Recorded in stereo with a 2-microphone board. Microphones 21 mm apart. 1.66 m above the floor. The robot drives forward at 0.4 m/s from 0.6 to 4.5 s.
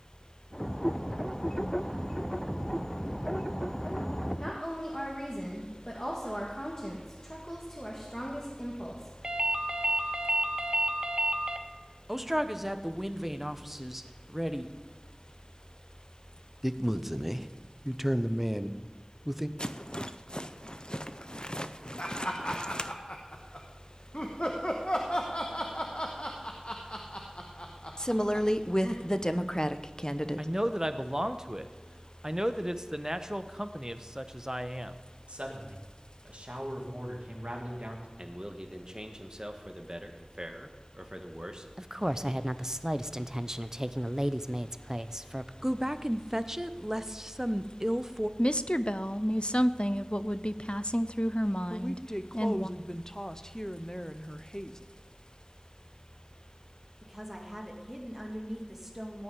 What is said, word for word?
Not only our reason, but also our conscience truckles to our strongest impulse. Ostrog is at the wind vane offices, ready. Dick Knudsen, eh? You turned the man who think... Similarly with the Democratic candidate. I know that I belong to it. I know that it's the natural company of such as I am. Suddenly, a shower of mortar came rattling down. And will he then change himself for the better, fairer, or for the worse? Of course, I had not the slightest intention of taking a lady's maid's place for a... Go back and fetch it, lest some ill for... Mister Bell knew something of what would be passing through her mind. The weekday clothes had been tossed here and there in her haste. Because I have it hidden underneath the stone wall.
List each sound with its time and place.
4.4 s a woman speaking: 30° left (ahead or behind), 2 m
9.2 s a ringtone: 45° right (ahead or behind), 1.0 m
12.1 s a man speaking: 10° right (ahead or behind), 1.0 m
16.6 s a man speaking: 10° right (ahead or behind), 0.7 m
19.6 s a rattle: 45° left (ahead or behind), 0.6 m
22.0 s laughter: 60° left (ahead or behind), 1.2 m
28.0 s a woman speaking: 35° left (ahead or behind), 0.7 m
30.4 s a man speaking: 30° right (ahead or behind), 0.8 m
35.3 s a man speaking: 75° right (ahead or behind), 2.5 m
38.2 s a man speaking: 35° right (ahead or behind), 1.3 m
41.8 s a woman speaking: 25° right (ahead or behind), 0.7 m
45.6 s a woman speaking: 20° right (ahead or behind), 0.6 m
48.4 s a woman speaking: 55° left (ahead or behind), 0.5 m
51.7 s a woman speaking: 25° left (ahead or behind), 0.7 m
57.0 s a woman speaking: 10° right (ahead or behind), 2.5 m